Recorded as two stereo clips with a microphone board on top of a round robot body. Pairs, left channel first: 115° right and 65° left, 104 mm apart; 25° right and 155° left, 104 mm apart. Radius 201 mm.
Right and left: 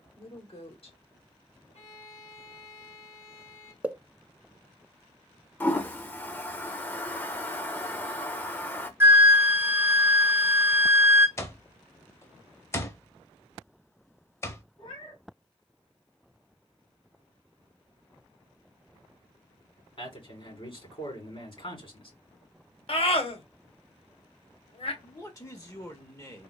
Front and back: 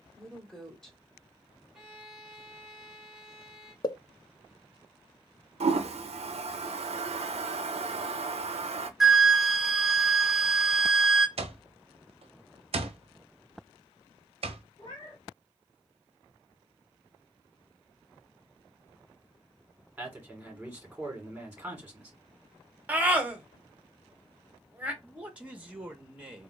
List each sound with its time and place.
0.2 s a woman speaking: 110° right, 2.0 m
1.7 s a violin: 115° right, 1.1 m
3.8 s a pop: 5° right, 0.5 m
5.6 s a toilet flushing: 175° left, 0.5 m
9.0 s a flute: 75° left, 1.2 m
11.4 s an alarm clock: 175° right, 0.6 m
14.8 s a cat meowing: 70° right, 1.8 m
20.0 s a man speaking: 130° right, 2.5 m
22.9 s a scream: 130° right, 1.6 m
25.0 s a man speaking: 135° right, 1.3 m